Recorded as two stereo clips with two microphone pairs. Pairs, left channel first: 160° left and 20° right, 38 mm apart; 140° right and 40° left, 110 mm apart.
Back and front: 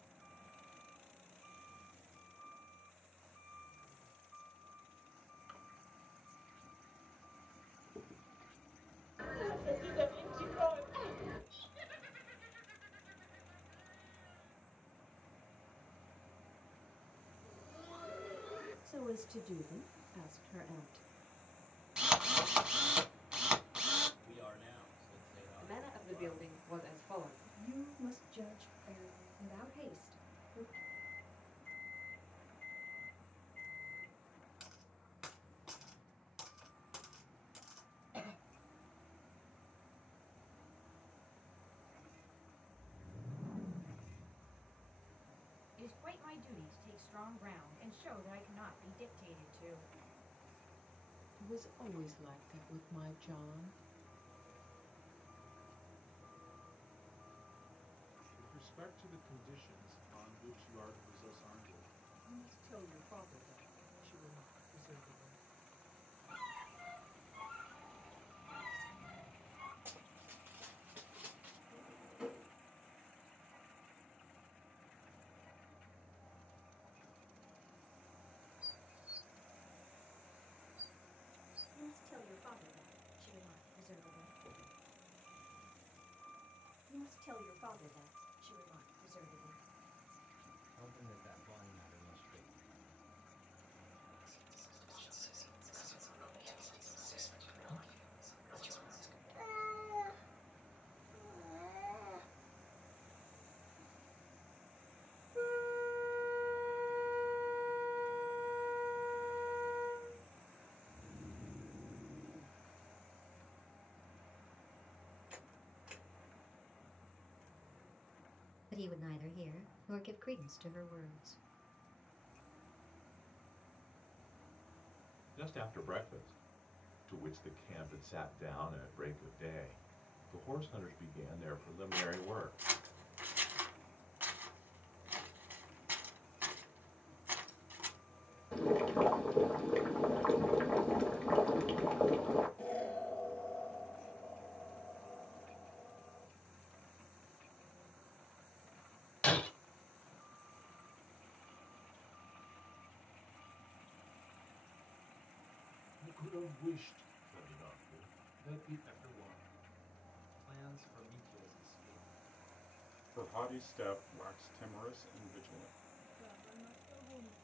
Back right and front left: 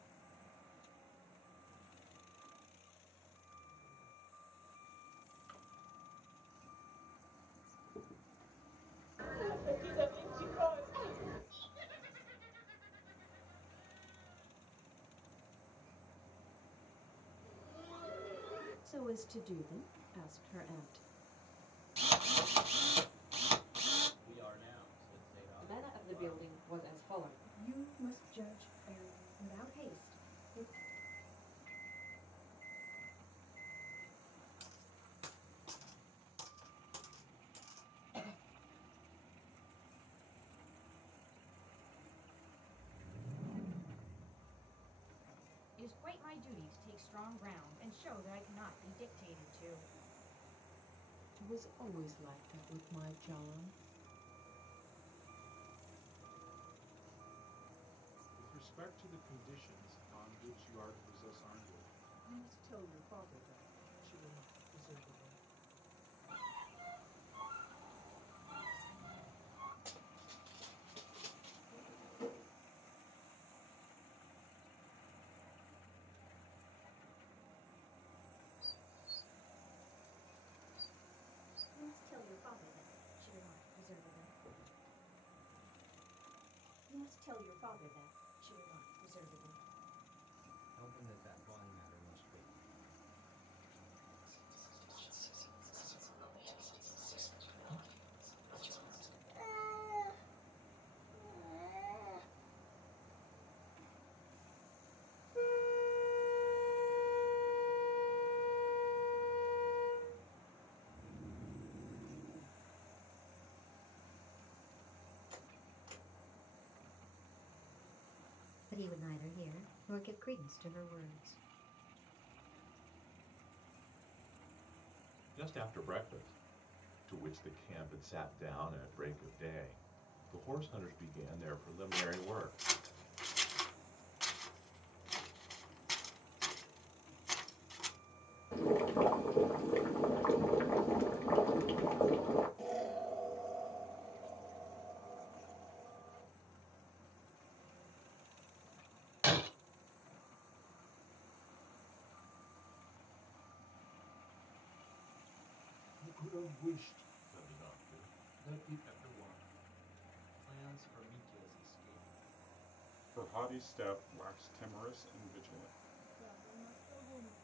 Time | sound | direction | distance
5.5 | a splash | 60° right | 1.4 m
7.8 | a crack | 80° right | 1.2 m
9.2 | laughter | 30° left | 0.9 m
11.5 | laughter | 45° left | 1.8 m
17.4 | laughter | 155° right | 0.9 m
18.9 | a woman speaking | 40° right | 1.1 m
22.0 | a drill | 45° left | 1.0 m
24.2 | a man speaking | 50° left | 1.5 m
25.6 | a woman speaking | 35° left | 2.5 m
27.4 | a woman speaking | 75° right | 1.6 m
30.7 | a microwave | 175° left | 1.3 m
34.6 | a dropped coin | 55° left | 1.6 m
38.1 | a cough | 20° right | 2.0 m
42.7 | a whoosh | 25° left | 0.6 m
45.8 | a woman speaking | 30° right | 1.4 m
51.4 | a woman speaking | 35° left | 0.9 m
58.4 | a man speaking | 55° right | 1.4 m
62.3 | a woman speaking | 15° left | 1.6 m
66.3 | a squeak | 70° left | 1.8 m
69.8 | running footsteps | 30° right | 0.9 m
71.7 | a drawer | 90° right | 1.3 m
78.6 | dishes clattering | 20° right | 0.8 m
81.8 | a woman speaking | 90° left | 1.4 m
84.3 | a crack | 15° left | 2.5 m
86.9 | a woman speaking | 50° left | 2 m
90.8 | a man speaking | 5° right | 1.9 m
94.3 | whispering | 70° left | 2.5 m
99.2 | a cat meowing | 40° left | 1.7 m
105.3 | a flute | 60° right | 1.0 m
110.8 | snoring | straight ahead | 1.1 m
115.3 | a camera shutter | 35° left | 2.5 m
118.7 | a woman speaking | 100° right | 1.0 m
125.4 | a man speaking | 125° left | 1.2 m
131.9 | scissors | 50° right | 0.7 m
138.5 | boiling | 155° right | 1.1 m
142.6 | an explosion | 125° left | 1.1 m
149.2 | breaking glass | 105° left | 1.1 m
156.0 | a man speaking | 90° right | 1.9 m
158.8 | a man speaking | 65° right | 1.8 m
163.2 | a man speaking | 115° left | 0.9 m
166.2 | a woman speaking | 25° left | 1.6 m